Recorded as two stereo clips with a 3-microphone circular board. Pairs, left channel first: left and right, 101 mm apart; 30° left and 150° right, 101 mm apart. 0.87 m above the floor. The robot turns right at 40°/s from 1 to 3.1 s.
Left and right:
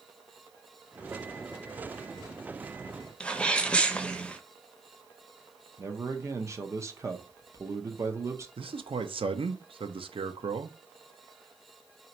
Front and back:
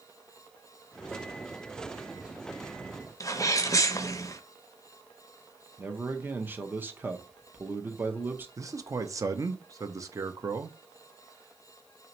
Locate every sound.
3.2 s a sneeze: 20° left, 0.6 m
5.8 s a man speaking: 100° right, 0.6 m
8.6 s a man speaking: 95° right, 0.6 m